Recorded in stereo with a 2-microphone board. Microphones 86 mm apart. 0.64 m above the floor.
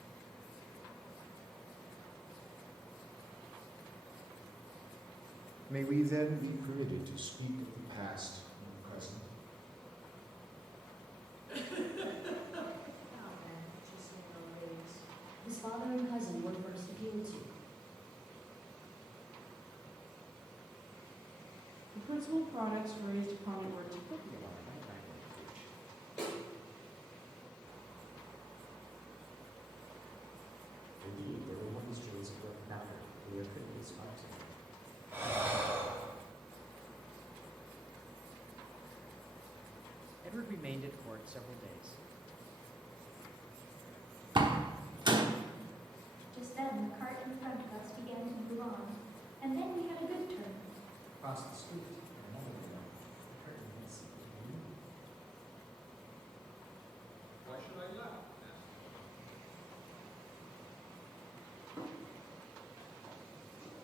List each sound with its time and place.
5.7 s a man speaking: 5° right (ahead or behind), 0.7 m; by 9.3 s 65° right (ahead or behind), 3 m
11.5 s a giggle: centre (ahead or behind), 3.5 m
13.1 s a woman speaking: 35° right (ahead or behind), 5 m
15.4 s a woman speaking: 15° right (ahead or behind), 2 m
21.9 s a woman speaking: 45° right (ahead or behind), 1.3 m
24.1 s a man speaking: 15° right (ahead or behind), 0.7 m
26.2 s a snare drum: centre (ahead or behind), 4.5 m
31.0 s a man speaking: 45° right (ahead or behind), 2 m
35.1 s breathing: 25° right (ahead or behind), 1.3 m
40.2 s a man speaking: 10° right (ahead or behind), 0.7 m
44.4 s a door slam: 60° right (ahead or behind), 1.0 m
46.3 s a woman speaking: 5° right (ahead or behind), 4 m
51.2 s a man speaking: 35° right (ahead or behind), 4 m
57.4 s a man speaking: 5° left (ahead or behind), 4 m
61.8 s footsteps: 25° right (ahead or behind), 5 m; by 63.8 s 20° right (ahead or behind), 6 m